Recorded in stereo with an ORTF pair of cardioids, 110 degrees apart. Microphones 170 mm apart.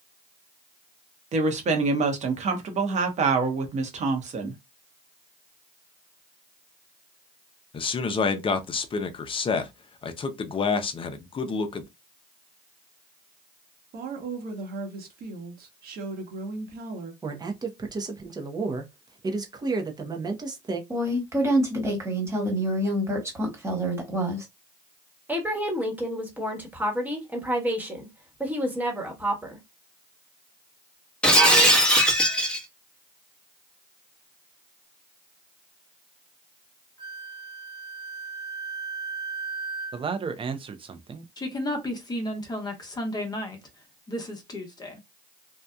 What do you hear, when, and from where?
1.3 s a woman speaking: 45° right, 0.9 m
7.7 s a man speaking: 30° left, 0.6 m
13.9 s a woman speaking: 65° right, 1.1 m
17.2 s a man speaking: 25° right, 0.8 m
20.9 s a woman speaking: 15° right, 1.4 m
25.3 s a woman speaking: 10° right, 1.3 m
31.2 s breaking glass: 5° left, 1.0 m
37.0 s a flute: 20° left, 1.5 m
39.9 s a man speaking: 30° right, 0.6 m
41.4 s a woman speaking: 25° left, 1.0 m